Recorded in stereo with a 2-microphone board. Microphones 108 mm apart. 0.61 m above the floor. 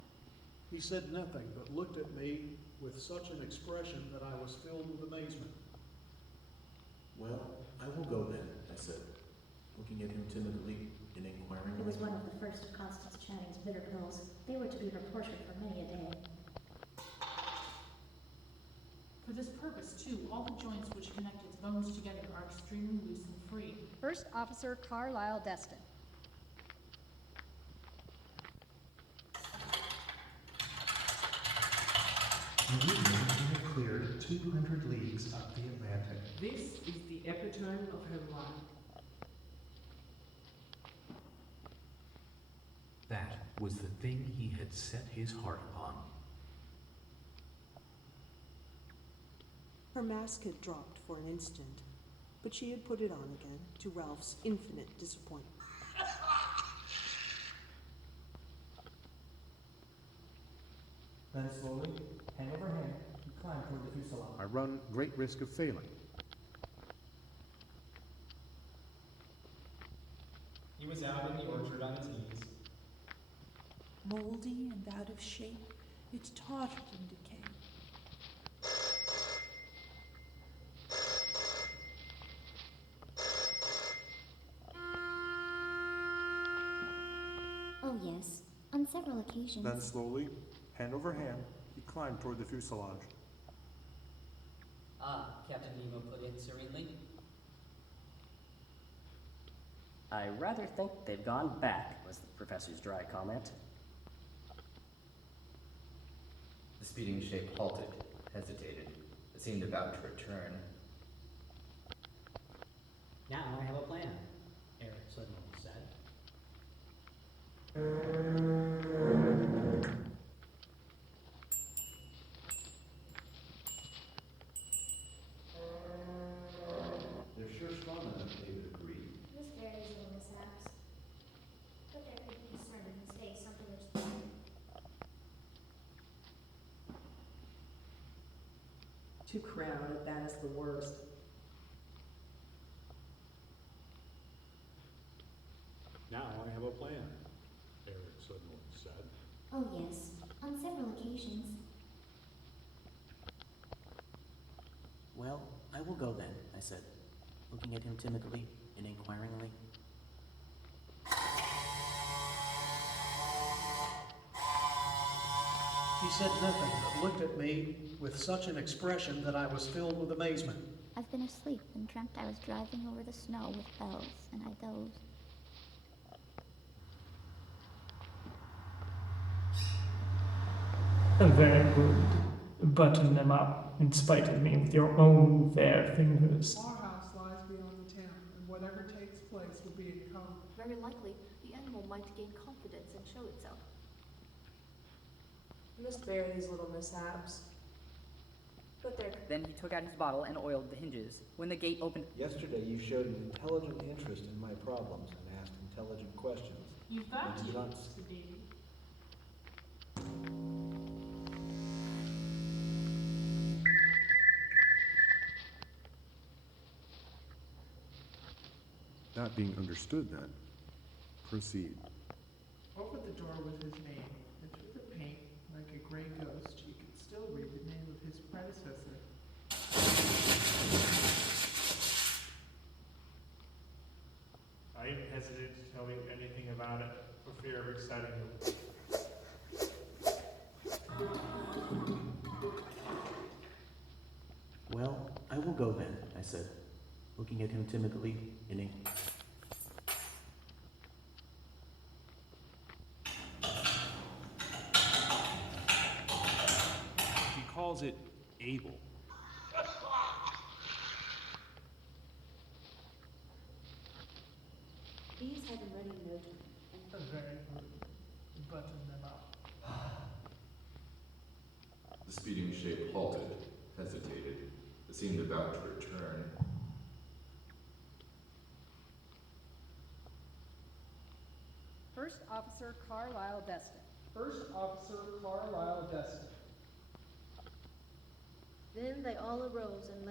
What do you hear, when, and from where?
0.7 s a man speaking: 40° left (ahead or behind), 1.2 m; by 5.5 s 55° left (ahead or behind), 3 m
7.2 s a man speaking: 70° left (ahead or behind), 7 m
11.8 s a woman speaking: 65° left (ahead or behind), 7.5 m
17.0 s a dropped coin: 25° right (ahead or behind), 9 m
19.2 s a woman speaking: 65° left (ahead or behind), 5 m
24.0 s a woman speaking: 5° right (ahead or behind), 0.7 m
29.3 s typing on a keyboard: 65° right (ahead or behind), 3 m
32.7 s a man speaking: 30° right (ahead or behind), 4 m
36.3 s a woman speaking: 75° left (ahead or behind), 6 m
43.1 s a man speaking: 10° left (ahead or behind), 2 m
50.0 s a woman speaking: 60° left (ahead or behind), 1.0 m
55.6 s a cough: 70° right (ahead or behind), 2.5 m
61.3 s a man speaking: 40° right (ahead or behind), 3.5 m
64.4 s a man speaking: 35° left (ahead or behind), 0.6 m
70.8 s a man speaking: 60° right (ahead or behind), 8.5 m
74.0 s a woman speaking: centre (ahead or behind), 1.2 m
78.6 s a phone ringing: 35° left (ahead or behind), 0.7 m
84.7 s a violin: 20° right (ahead or behind), 2.5 m
87.8 s a woman speaking: 45° left (ahead or behind), 0.9 m
89.6 s a man speaking: 25° left (ahead or behind), 1.0 m
95.0 s a man speaking: 50° right (ahead or behind), 3.5 m
100.1 s a man speaking: 30° left (ahead or behind), 1.1 m
106.8 s a man speaking: 20° left (ahead or behind), 3.5 m
113.3 s a man speaking: 60° left (ahead or behind), 2.5 m
117.8 s a squeak: 20° right (ahead or behind), 0.6 m
121.5 s a bell: 35° right (ahead or behind), 1.9 m
125.5 s a squeak: 15° right (ahead or behind), 0.8 m
127.3 s a man speaking: 65° left (ahead or behind), 10 m
129.3 s a woman speaking: 45° left (ahead or behind), 8 m
133.9 s a snare drum: 40° right (ahead or behind), 4.5 m
139.3 s a woman speaking: 55° left (ahead or behind), 4.5 m
146.1 s a man speaking: 55° right (ahead or behind), 1.8 m
149.5 s a woman speaking: 75° left (ahead or behind), 6 m
155.2 s a man speaking: 45° left (ahead or behind), 1.4 m
161.1 s a camera shutter: 30° right (ahead or behind), 9 m
166.0 s a man speaking: 5° right (ahead or behind), 2.5 m
171.0 s a woman speaking: 5° left (ahead or behind), 0.6 m
176.8 s a bird: 50° left (ahead or behind), 6 m
181.2 s a woman speaking: 55° left (ahead or behind), 2 m
186.6 s a woman speaking: 55° left (ahead or behind), 3 m
190.6 s a woman speaking: 15° left (ahead or behind), 1.9 m
195.8 s a woman speaking: 40° left (ahead or behind), 2.5 m
199.3 s a man speaking: 20° left (ahead or behind), 0.7 m
202.1 s a man speaking: 65° right (ahead or behind), 2 m
206.9 s a woman speaking: 40° left (ahead or behind), 5 m
210.0 s a microwave: 40° left (ahead or behind), 4 m
213.7 s an alarm: 30° right (ahead or behind), 1.8 m
219.2 s a man speaking: 20° right (ahead or behind), 0.6 m
222.8 s a woman speaking: 75° left (ahead or behind), 4.5 m
229.5 s crumpling: 50° right (ahead or behind), 1.7 m
234.7 s a man speaking: 55° left (ahead or behind), 5 m
238.4 s a whoosh: 30° left (ahead or behind), 0.8 m
240.9 s singing: 45° left (ahead or behind), 7 m
242.7 s a drawer: 85° left, 6.5 m
244.7 s a man speaking: 10° right (ahead or behind), 1.3 m
248.8 s keys jangling: 50° left (ahead or behind), 1.4 m
253.1 s typing on a keyboard: 10° left (ahead or behind), 7.5 m
257.3 s a man speaking: centre (ahead or behind), 0.8 m
259.1 s a cough: 70° right (ahead or behind), 2.5 m
265.1 s a woman speaking: 55° right (ahead or behind), 2.0 m
266.9 s a woman speaking: 30° right (ahead or behind), 3 m
269.6 s breathing: 75° left (ahead or behind), 9.5 m
272.1 s a man speaking: 30° right (ahead or behind), 7.5 m
276.4 s an explosion: 55° left (ahead or behind), 1.0 m
282.0 s a woman speaking: 15° left (ahead or behind), 0.9 m
284.1 s a woman speaking: 40° right (ahead or behind), 2.5 m
288.7 s a woman speaking: 5° left (ahead or behind), 1.5 m